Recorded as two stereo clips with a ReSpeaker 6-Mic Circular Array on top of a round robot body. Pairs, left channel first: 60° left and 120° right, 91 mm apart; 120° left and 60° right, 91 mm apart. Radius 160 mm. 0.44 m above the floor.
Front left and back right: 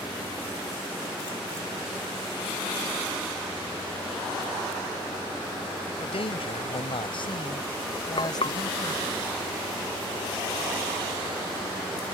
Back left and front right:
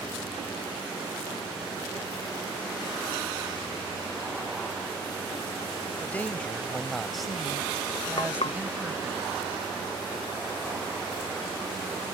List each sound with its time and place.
6.0 s a man speaking: 50° left; by 9.2 s 10° left
8.2 s frying: 90° left